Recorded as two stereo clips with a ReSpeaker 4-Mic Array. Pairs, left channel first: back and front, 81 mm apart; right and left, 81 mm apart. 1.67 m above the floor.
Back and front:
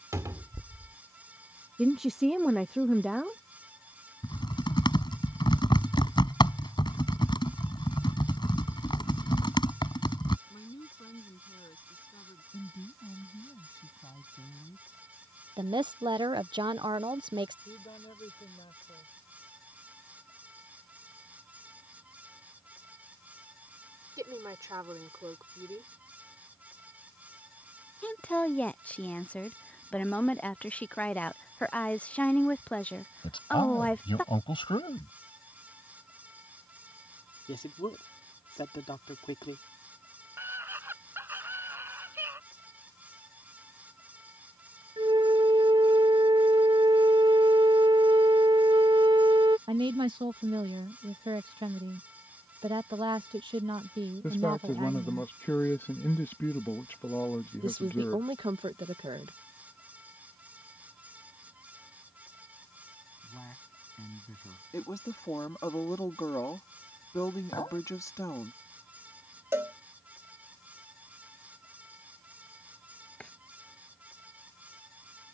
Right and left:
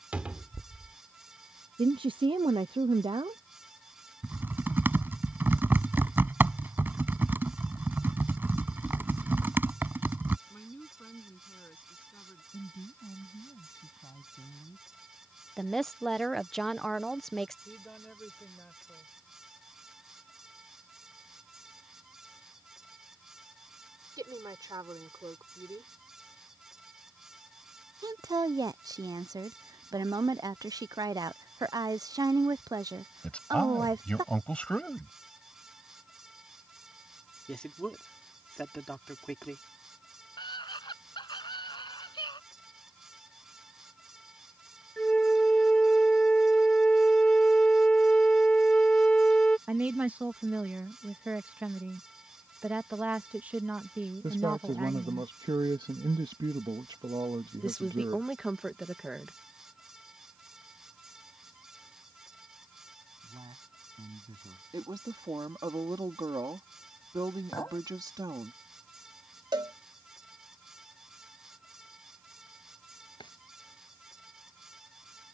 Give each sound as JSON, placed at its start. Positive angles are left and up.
{"t": 0.1, "sound": "a cupboard door", "azimuth_deg": 25}
{"t": 1.8, "sound": "a woman speaking", "azimuth_deg": 85}
{"t": 4.2, "sound": "typing on a keyboard", "azimuth_deg": 155}
{"t": 10.5, "sound": "a woman speaking", "azimuth_deg": -160}
{"t": 12.5, "sound": "a woman speaking", "azimuth_deg": -135}
{"t": 15.6, "sound": "a woman speaking", "azimuth_deg": -5}
{"t": 17.6, "sound": "a woman speaking", "azimuth_deg": -170}
{"t": 24.2, "sound": "a woman speaking", "azimuth_deg": 50}
{"t": 28.0, "sound": "a woman speaking", "azimuth_deg": 110}
{"t": 33.2, "sound": "a man speaking", "azimuth_deg": -165}
{"t": 37.5, "sound": "a man speaking", "azimuth_deg": -170}
{"t": 40.4, "sound": "a scream", "azimuth_deg": -65}
{"t": 45.0, "sound": "a flute", "azimuth_deg": -15}
{"t": 49.7, "sound": "a woman speaking", "azimuth_deg": 20}
{"t": 54.2, "sound": "a man speaking", "azimuth_deg": 115}
{"t": 57.6, "sound": "a woman speaking", "azimuth_deg": 10}
{"t": 63.2, "sound": "a man speaking", "azimuth_deg": 110}
{"t": 64.7, "sound": "a woman speaking", "azimuth_deg": 130}
{"t": 67.5, "sound": "a clink", "azimuth_deg": -145}
{"t": 69.5, "sound": "a cowbell", "azimuth_deg": 60}
{"t": 73.2, "sound": "a drawer", "azimuth_deg": -105}